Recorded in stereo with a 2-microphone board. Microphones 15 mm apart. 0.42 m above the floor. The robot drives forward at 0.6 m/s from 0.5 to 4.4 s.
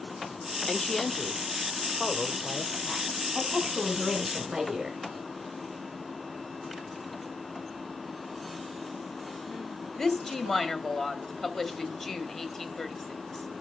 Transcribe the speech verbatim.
And she enters, followed by a cat. An excellent arrangement, my dear. This G minor Ballade was published in June eighteen thirty-six.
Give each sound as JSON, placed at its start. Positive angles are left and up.
{"t": 0.7, "sound": "a woman speaking", "side_deg": 35, "distance_m": 0.9}
{"t": 3.4, "sound": "a woman speaking", "side_deg": -40, "distance_m": 1.6}
{"t": 10.0, "sound": "a woman speaking", "side_deg": 35, "distance_m": 1.6}